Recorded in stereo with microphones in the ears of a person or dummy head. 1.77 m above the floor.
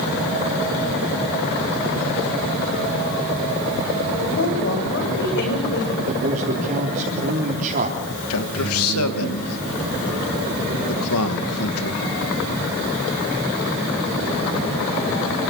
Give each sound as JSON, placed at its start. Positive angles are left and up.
{"t": 4.2, "sound": "a woman speaking", "side_deg": 60, "distance_m": 8.5}
{"t": 6.0, "sound": "a man speaking", "side_deg": -50, "distance_m": 4.0}
{"t": 8.3, "sound": "a man speaking", "side_deg": 80, "distance_m": 2.5}